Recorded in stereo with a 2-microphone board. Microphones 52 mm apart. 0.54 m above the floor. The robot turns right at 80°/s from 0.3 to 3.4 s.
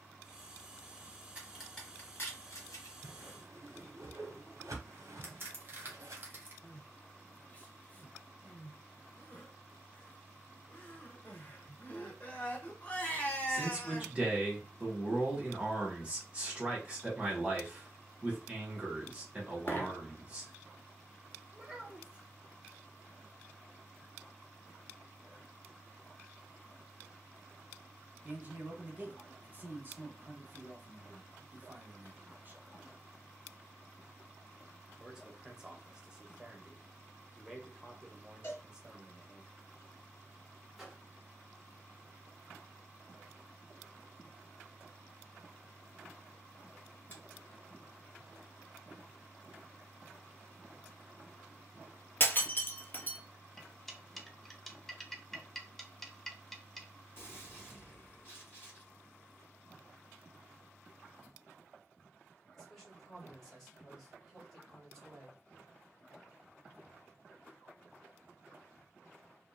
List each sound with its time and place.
1.4 s a crack: 25° right (ahead or behind), 1.1 m; by 2.9 s 75° left (ahead or behind), 1.1 m
3.0 s a whoosh: 65° right (ahead or behind), 1.0 m; by 6.2 s 70° right (ahead or behind), 1.0 m
5.2 s a crack: 40° right (ahead or behind), 1.0 m
6.6 s crying: 30° left (ahead or behind), 0.7 m
13.5 s a man speaking: 25° right (ahead or behind), 1.6 m
19.7 s a dropped coin: 45° left (ahead or behind), 0.7 m
21.5 s a child speaking: 20° right (ahead or behind), 0.9 m
28.2 s a man speaking: 35° right (ahead or behind), 0.9 m
35.0 s a man speaking: 10° right (ahead or behind), 0.8 m
38.4 s a cowbell: 45° left (ahead or behind), 1.7 m
40.7 s a microwave: 5° right (ahead or behind), 1.1 m
47.1 s a finger snap: 35° left (ahead or behind), 1.4 m
52.2 s breaking glass: 40° left (ahead or behind), 0.6 m
53.6 s cutlery clinking: 5° left (ahead or behind), 0.6 m
57.2 s a gunshot: 35° left (ahead or behind), 1.9 m
62.5 s a man speaking: 5° left (ahead or behind), 1.7 m